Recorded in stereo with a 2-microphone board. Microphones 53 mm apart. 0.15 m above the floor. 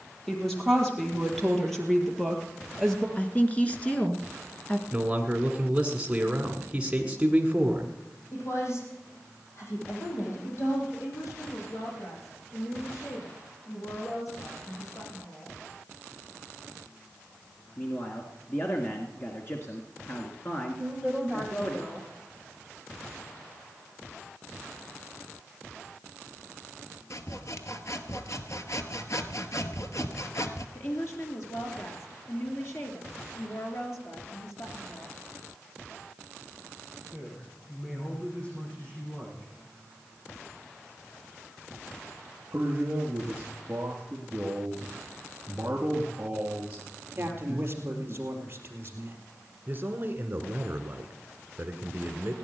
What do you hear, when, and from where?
0.3 s a woman speaking: 5° left (ahead or behind), 4 m
3.2 s a woman speaking: 25° left (ahead or behind), 1.7 m
4.9 s a man speaking: 20° right (ahead or behind), 1.8 m
8.3 s a woman speaking: 55° left (ahead or behind), 7.5 m
10.9 s a woman speaking: 75° left (ahead or behind), 6.5 m
17.8 s a man speaking: 50° left (ahead or behind), 1.6 m
20.8 s a woman speaking: 30° left (ahead or behind), 6.5 m
27.1 s sawing: 65° left (ahead or behind), 1.2 m
30.8 s a woman speaking: 55° left (ahead or behind), 3 m
37.1 s a man speaking: 20° left (ahead or behind), 8 m
42.5 s a man speaking: 25° right (ahead or behind), 2.5 m
47.2 s a man speaking: 40° right (ahead or behind), 3.5 m
49.7 s a man speaking: 40° right (ahead or behind), 1.5 m